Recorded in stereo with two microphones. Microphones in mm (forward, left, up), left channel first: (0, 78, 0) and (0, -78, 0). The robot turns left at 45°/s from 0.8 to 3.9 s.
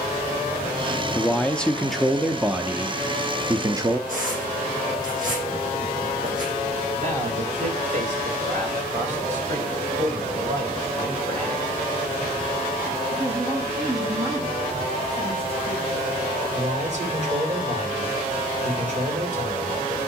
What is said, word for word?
wise who control their body, who control... Now the kid faced the crowd across the street, holding the light and praying. But we don't pay the money, said Missus Peach. The wise who control their body, who control their time,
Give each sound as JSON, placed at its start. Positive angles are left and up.
{"t": 1.1, "sound": "a man speaking", "side_deg": 15, "distance_m": 0.6}
{"t": 4.1, "sound": "a squeak", "side_deg": -55, "distance_m": 6.0}
{"t": 7.0, "sound": "a man speaking", "side_deg": -50, "distance_m": 2.5}
{"t": 13.1, "sound": "a woman speaking", "side_deg": -40, "distance_m": 5.0}
{"t": 16.5, "sound": "a man speaking", "side_deg": -50, "distance_m": 2.5}